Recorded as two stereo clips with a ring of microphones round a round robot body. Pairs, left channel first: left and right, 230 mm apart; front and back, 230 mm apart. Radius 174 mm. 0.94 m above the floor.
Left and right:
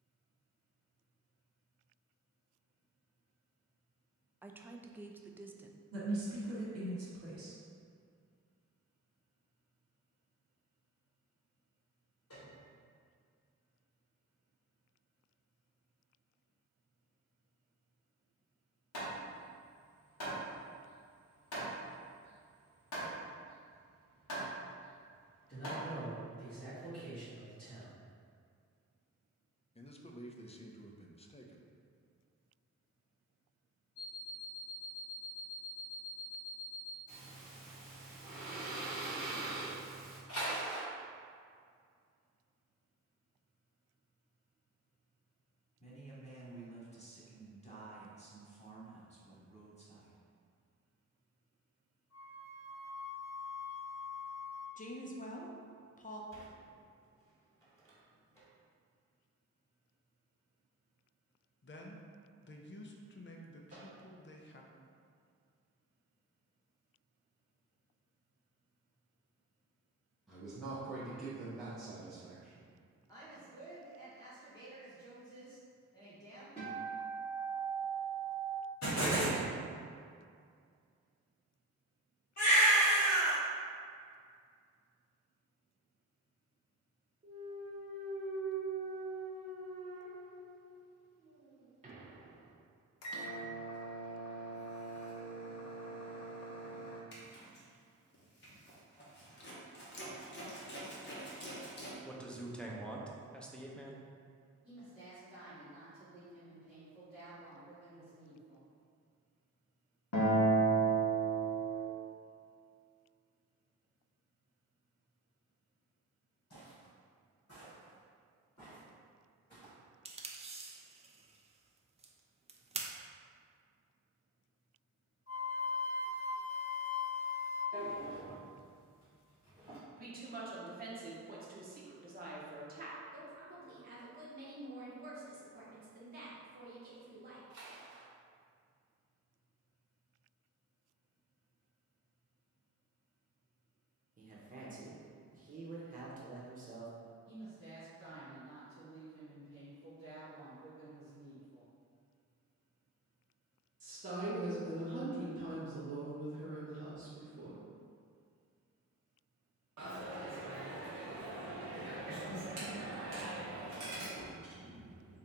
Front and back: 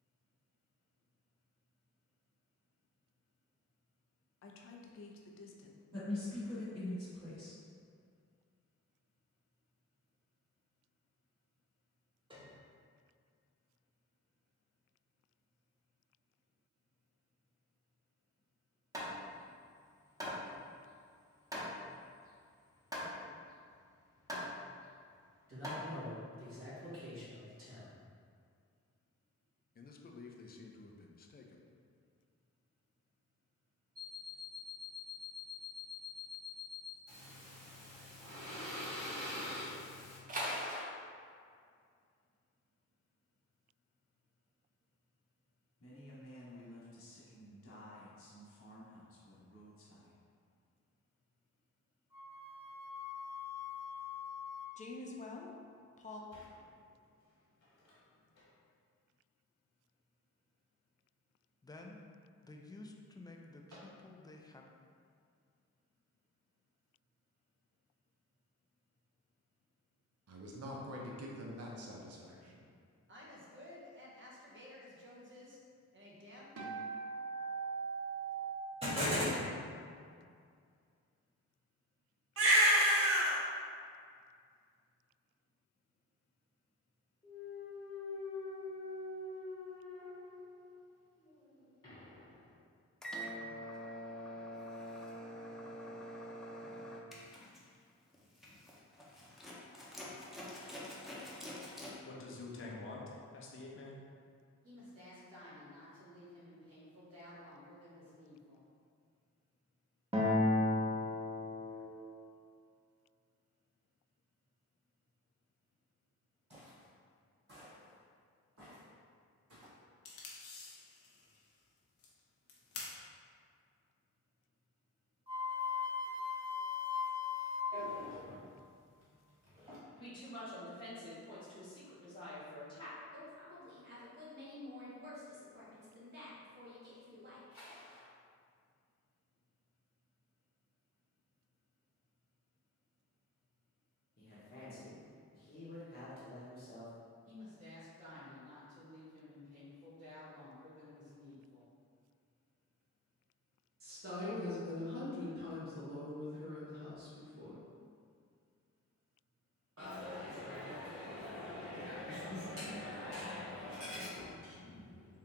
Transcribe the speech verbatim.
I tried to gauge the distance. Let me speak of it in its place. Do not know the exact location of the town. In this belief, they seem to have been mistaken. Many a man we left to sicken and die in some farmhouse by the roadside. Jane as well? Paul? Then they used to make the people they happy. I was not going to give them that satisfaction. I'm as good an masturbator as Jones is, and a damn... Wu-Tang want? Asked the ape man. He must ask Diamond not to leave him in painful doubt longer than was needful. Be too much on the defensive points to a secret desire for attack. You'll probably have a good many more and worse disappointments than that before you get through life. He had fancied he would have to let himself. He must ask Diamond not to leave him in painful doubt longer than was needful. Stein has been a hundred times alone with her in the house before.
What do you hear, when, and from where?
4.4 s a woman speaking: 10° right, 0.5 m
5.9 s a woman speaking: 85° right, 1.7 m
12.3 s a piano: 115° left, 0.7 m
18.9 s hammering: 105° left, 0.8 m
25.5 s a man speaking: 160° left, 1.8 m
29.8 s a man speaking: 35° left, 0.5 m
34.0 s an alarm clock: 160° left, 1.4 m
37.1 s breathing: 165° left, 1.9 m
40.3 s a splash: 130° left, 0.6 m
45.8 s a man speaking: 25° left, 1.3 m
52.1 s a flute: 105° left, 1.1 m
54.8 s a woman speaking: 45° left, 0.7 m
56.3 s a sliding door: 10° left, 1.3 m
61.6 s a man speaking: 70° left, 0.5 m
63.7 s a microwave: 155° right, 0.6 m
70.3 s a man speaking: straight behind, 0.6 m
73.1 s a woman speaking: 160° left, 0.9 m
76.6 s a guitar: 165° left, 0.6 m
78.8 s an explosion: 120° left, 1.0 m
82.4 s a baby crying: 155° left, 0.6 m
87.2 s a clunk: 60° right, 0.6 m
93.0 s a microwave: 90° left, 0.6 m
97.1 s a zipper: 90° left, 0.9 m
102.0 s a man speaking: 5° left, 0.7 m
104.6 s a woman speaking: 175° right, 2.0 m
110.1 s a guitar: 110° left, 0.8 m
116.5 s footsteps: 120° left, 1.7 m; by 119.7 s straight behind, 2.5 m
120.0 s tape being pulled: 25° right, 0.6 m
125.3 s a flute: 125° left, 0.6 m
127.7 s a drawer: 125° left, 2.0 m
130.0 s a woman speaking: 60° right, 1.0 m
133.1 s a woman speaking: 140° right, 0.8 m
137.5 s a splash: 95° right, 1.3 m
144.2 s a man speaking: 40° right, 1.0 m
147.2 s a woman speaking: 125° left, 1.5 m
153.8 s a woman speaking: 140° right, 1.0 m
159.8 s a dropped coin: 125° right, 0.8 m
164.2 s a drawer: 155° right, 1.2 m